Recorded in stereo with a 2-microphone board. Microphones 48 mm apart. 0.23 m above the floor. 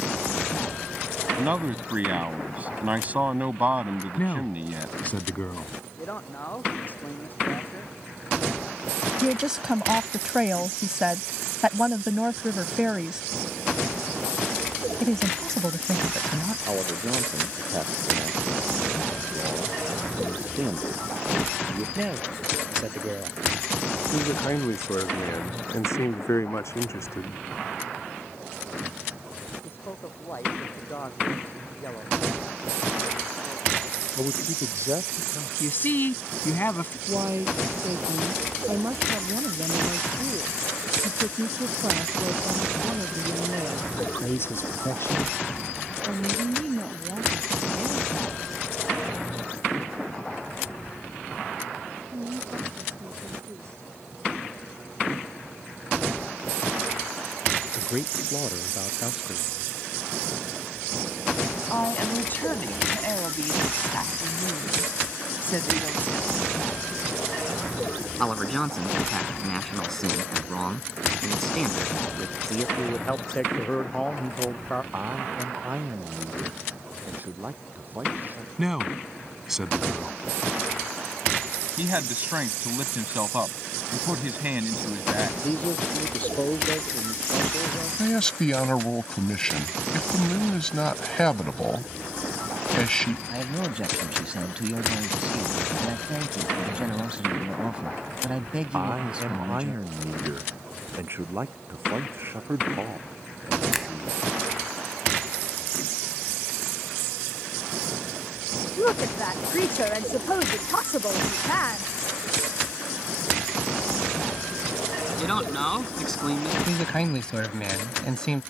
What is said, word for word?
Another three hours, and I saw no bottom to the no, chimney yet, said the girl. You don't know? He had just come off the trail, he said, at one of the North River ferries. It is impossible to think of it not. Oliver Johnson, No, said the girl. He was a kindly sort of man, and seemed very much interested. The spoke of white with the dog yellow. I would keep exactly. You see, you have a. Why, I must have one of them in my school. He took me to a class where I found one of the young men. Praise his perfection. Or maybe me not want to say anything. A great slaughter about Austerlitz. I am returning to Araby this afternoon, said the young Oliver Johnson attacked national sin and wrong in standard with see if we would help take the herd home. He told Carp on and iron you and should like to fight. No, said the girl. He had the strength to lift himself up and put his hand into his bag. These were to be disposed of in I ask the Honorable Commission if the moon is not habitable, as she... I have no objection, she said, to your going to sea, and I thank you for the generosity of your offer, but I beg you... I am iron leader, and should like to fight Shepherd Paul. Look at that creature and suppose it's possible if you can. You don't know? Exclaimed he. He's a kindly sort of man, and seemed...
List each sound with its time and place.
1.4 s a man speaking: 35° right (ahead or behind)
4.2 s a man speaking: 35° left (ahead or behind)
6.0 s a man speaking: 40° left (ahead or behind)
9.2 s a woman speaking: 15° right (ahead or behind)
15.0 s a woman speaking: 10° left (ahead or behind)
16.6 s a man speaking: 35° right (ahead or behind)
21.9 s a man speaking: 15° right (ahead or behind)
24.1 s a man speaking: 70° left (ahead or behind)
29.6 s a man speaking: 45° left (ahead or behind)
34.1 s a man speaking: 70° right (ahead or behind)
35.6 s a woman speaking: 40° left (ahead or behind)
37.1 s a woman speaking: 60° right (ahead or behind)
44.0 s a man speaking: 55° left (ahead or behind)
46.1 s a woman speaking: 5° left (ahead or behind)
52.1 s a woman speaking: 75° right (ahead or behind)
57.8 s a man speaking: 10° right (ahead or behind)
61.7 s a woman speaking: 40° left (ahead or behind)
68.2 s a man speaking: 5° left (ahead or behind)
72.8 s a man speaking: 10° left (ahead or behind)
74.9 s a man speaking: 40° right (ahead or behind)
78.6 s a man speaking: 5° right (ahead or behind)
81.8 s a man speaking: 35° right (ahead or behind)
85.4 s a man speaking: 35° left (ahead or behind)
88.0 s a man speaking: 15° left (ahead or behind)
93.3 s a man speaking: 20° right (ahead or behind)
98.7 s a man speaking: 50° right (ahead or behind)
103.7 s a finger snap: 5° right (ahead or behind)
108.8 s a woman speaking: 40° left (ahead or behind)
115.2 s a man speaking: 10° left (ahead or behind)
116.7 s a man speaking: 15° left (ahead or behind)